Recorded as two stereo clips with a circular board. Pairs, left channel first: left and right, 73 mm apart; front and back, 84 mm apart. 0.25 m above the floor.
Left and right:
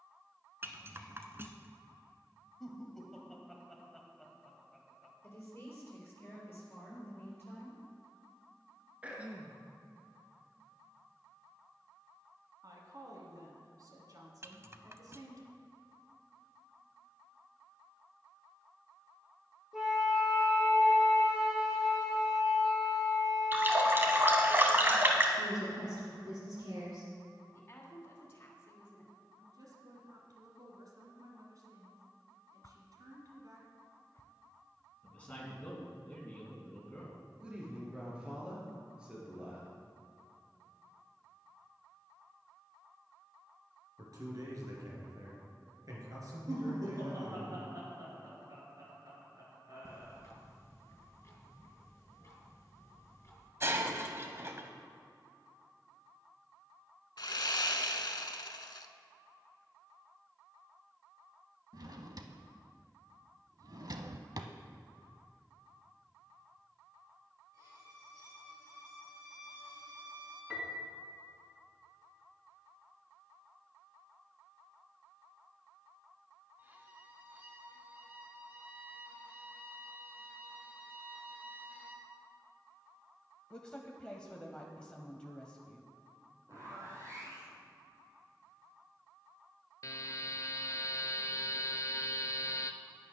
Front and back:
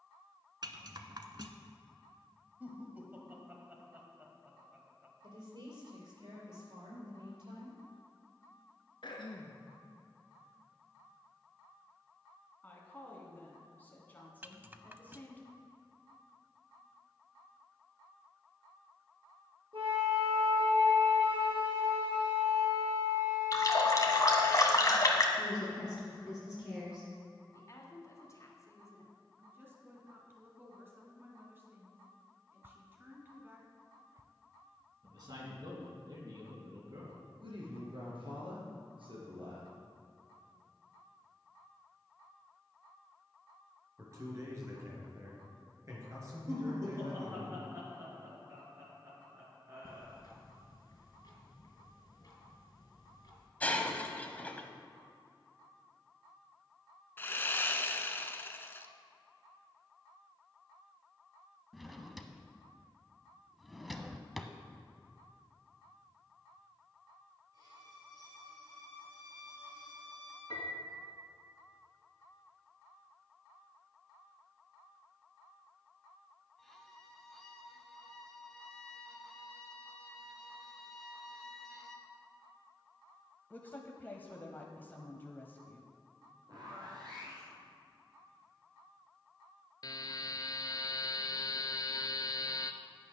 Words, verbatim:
The deceased takes care of his farm in the meantime? I call you then, said Johnson, at the same time. He was oppressed with business cares. The advent of the taxi was imminent. I just went out to look over some of my mother's things, and she turned her back. But beside the goat there kneeled a little girl. Good evening, grandfather, said the lad. For two days they camped there, and constantly during daylight hours. Looks like a place where there might be someone to rescue.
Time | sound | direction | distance
0.6 | a rattle | 150° right | 0.8 m
2.6 | laughter | 165° left | 1.5 m
5.2 | a woman speaking | 155° left | 4.5 m
9.0 | throat clearing | 20° right | 1.9 m
12.6 | a woman speaking | 65° right | 2.5 m
14.4 | a rattle | 120° right | 0.5 m
19.7 | a flute | 175° right | 3.5 m
23.5 | a running tap | 35° right | 1.3 m
25.4 | a woman speaking | 100° right | 3.5 m
27.5 | a woman speaking | 40° left | 2.5 m
29.4 | a woman speaking | 120° right | 1.9 m
32.6 | a whoosh | 130° left | 0.6 m
35.0 | a man speaking | 160° left | 3 m
37.4 | a man speaking | 170° right | 3.5 m
44.0 | a man speaking | 130° right | 3.5 m
46.5 | laughter | 130° right | 4 m
49.9 | ticking | 40° left | 2.5 m
53.6 | breaking glass | 60° right | 0.9 m
57.2 | sawing | 65° left | 0.7 m
61.7 | a drawer | 90° right | 0.7 m
67.5 | a violin | 135° right | 4 m
70.5 | a piano | 10° right | 2 m
76.6 | a violin | 85° right | 1.3 m
83.5 | a woman speaking | 25° left | 1.0 m
86.5 | a zipper | 140° right | 3.5 m
89.8 | a buzzer | 45° left | 0.7 m